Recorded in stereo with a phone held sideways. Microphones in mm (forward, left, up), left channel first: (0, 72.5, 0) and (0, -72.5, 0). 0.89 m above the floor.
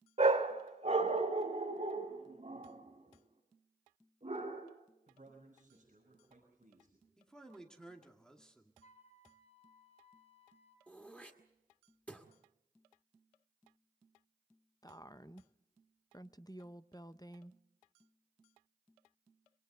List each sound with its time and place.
0.2 s a dog barking: 50° right (ahead or behind), 1.3 m; by 4.6 s 45° right (ahead or behind), 4 m
5.1 s a man speaking: 55° right (ahead or behind), 5.5 m
7.2 s a man speaking: 5° left (ahead or behind), 2.5 m
8.8 s a flute: 45° left (ahead or behind), 3.5 m
10.9 s throat clearing: 10° left (ahead or behind), 1.8 m
14.8 s a woman speaking: 25° left (ahead or behind), 0.5 m